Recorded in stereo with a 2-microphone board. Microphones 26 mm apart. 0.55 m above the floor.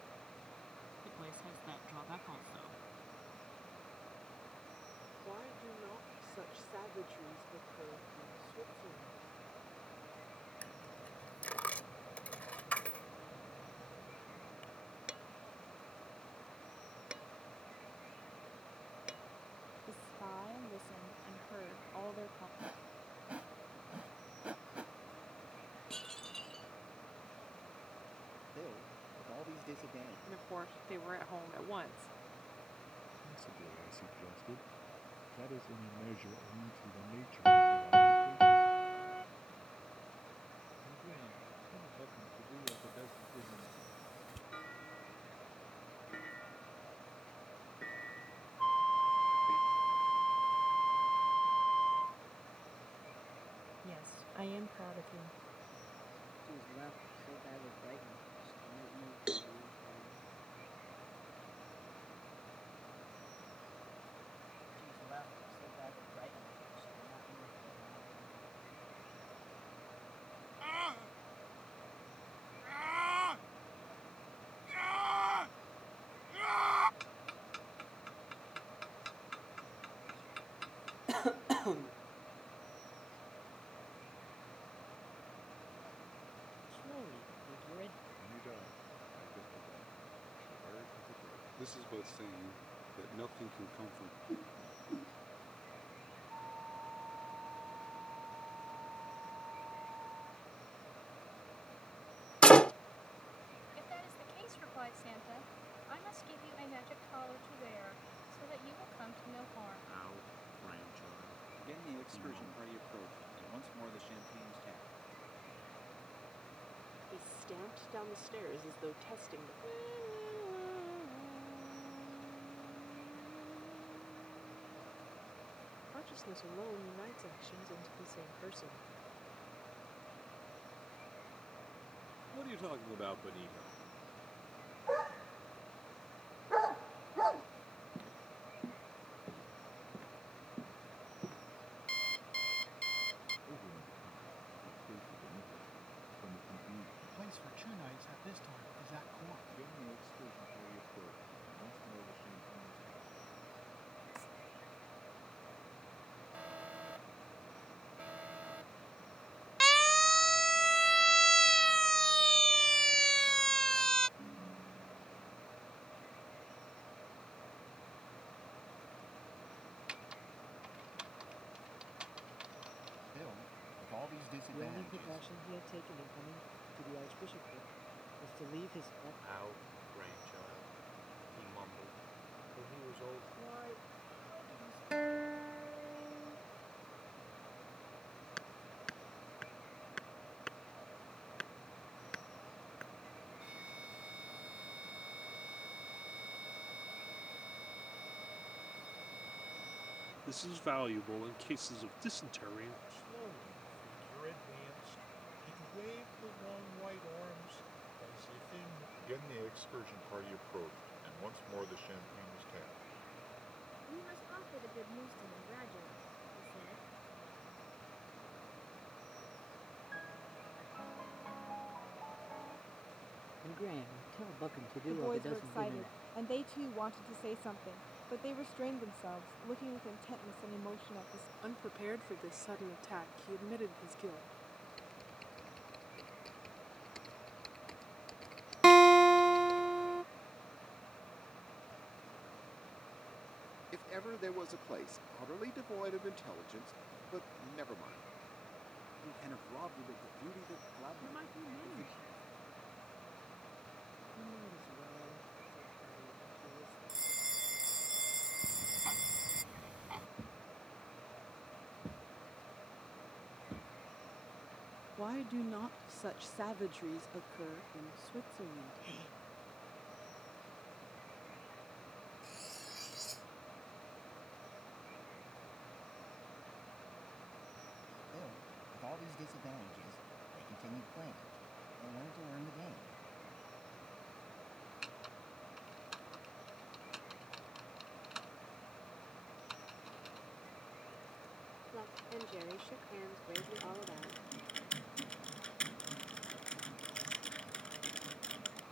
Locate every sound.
1.1 s a woman speaking: 60° right (ahead or behind)
5.2 s a woman speaking: 35° right (ahead or behind)
10.6 s a dropped coin: 75° left (ahead or behind)
15.1 s dishes clattering: 40° right (ahead or behind)
19.9 s a woman speaking: 20° left (ahead or behind)
22.6 s a whoosh: 55° right (ahead or behind)
25.9 s dishes clattering: 15° left (ahead or behind)
28.6 s a man speaking: 35° right (ahead or behind)
30.3 s a woman speaking: 15° left (ahead or behind)
33.2 s a man speaking: 35° left (ahead or behind)
37.5 s a piano: 30° left (ahead or behind)
40.8 s a man speaking: 50° right (ahead or behind)
42.7 s writing: centre (ahead or behind)
44.5 s a clunk: 30° left (ahead or behind)
48.6 s a flute: 20° left (ahead or behind)
53.8 s a woman speaking: 70° right (ahead or behind)
56.5 s a man speaking: 20° left (ahead or behind)
59.3 s a cowbell: 35° right (ahead or behind)
64.8 s a man speaking: 20° right (ahead or behind)
70.6 s a scream: 35° right (ahead or behind)
77.0 s ticking: 5° right (ahead or behind)
81.1 s a cough: 15° right (ahead or behind)
86.7 s a man speaking: 20° left (ahead or behind)
88.1 s a man speaking: 30° left (ahead or behind)
91.6 s a man speaking: 35° right (ahead or behind)
94.3 s a whoosh: 40° left (ahead or behind)
96.3 s a flute: 60° right (ahead or behind)
102.4 s a door slam: 45° left (ahead or behind)
103.8 s a woman speaking: 20° left (ahead or behind)
109.9 s a man speaking: 5° right (ahead or behind)
111.6 s a man speaking: 20° right (ahead or behind)
117.1 s a woman speaking: 45° right (ahead or behind)
119.6 s singing: 15° left (ahead or behind)
125.9 s a woman speaking: 35° left (ahead or behind)
132.3 s a man speaking: 25° right (ahead or behind)
134.9 s a dog barking: 5° right (ahead or behind)
137.9 s footsteps: 55° right (ahead or behind)
141.9 s an alarm clock: 40° left (ahead or behind)
143.5 s a man speaking: 30° right (ahead or behind)
147.0 s a man speaking: 55° right (ahead or behind)
149.5 s a man speaking: 10° left (ahead or behind)
154.2 s a drawer: 15° right (ahead or behind)
156.3 s an alarm: 70° right (ahead or behind)
159.6 s a siren: 5° left (ahead or behind); by 164.1 s 20° left (ahead or behind)
164.2 s a ringtone: 5° left (ahead or behind)
169.9 s typing on a keyboard: 40° right (ahead or behind)
173.1 s a man speaking: 75° right (ahead or behind)
174.5 s a man speaking: 25° left (ahead or behind)
179.2 s a man speaking: 60° right (ahead or behind)
183.4 s a woman speaking: 60° right (ahead or behind)
184.9 s a guitar: 25° right (ahead or behind)
188.4 s hammering: 30° left (ahead or behind)
193.4 s a violin: 50° right (ahead or behind)
200.3 s a man speaking: centre (ahead or behind)
202.9 s a man speaking: 5° right (ahead or behind)
209.0 s a man speaking: 60° right (ahead or behind)
213.9 s a woman speaking: 50° right (ahead or behind)
219.9 s a piano: 5° right (ahead or behind)
223.4 s a man speaking: 50° left (ahead or behind)
224.9 s a woman speaking: 35° left (ahead or behind)
231.4 s a woman speaking: 20° right (ahead or behind)
234.7 s typing on a keyboard: 20° left (ahead or behind)
238.6 s a guitar: 15° right (ahead or behind)
243.7 s a man speaking: 25° left (ahead or behind)
249.0 s a man speaking: 15° right (ahead or behind)
251.0 s a woman speaking: 55° right (ahead or behind)
254.2 s a woman speaking: 45° right (ahead or behind)
256.9 s a bell: 15° right (ahead or behind)
258.4 s ticking: 45° right (ahead or behind)
260.2 s a thud: 45° right (ahead or behind)
265.0 s a woman speaking: centre (ahead or behind)
268.8 s a gasp: 25° left (ahead or behind)
272.2 s cutlery clinking: centre (ahead or behind)
278.1 s a man speaking: 5° right (ahead or behind)
284.8 s typing on a keyboard: 20° right (ahead or behind)
291.7 s a woman speaking: 40° right (ahead or behind)
293.4 s typing on a keyboard: 35° left (ahead or behind)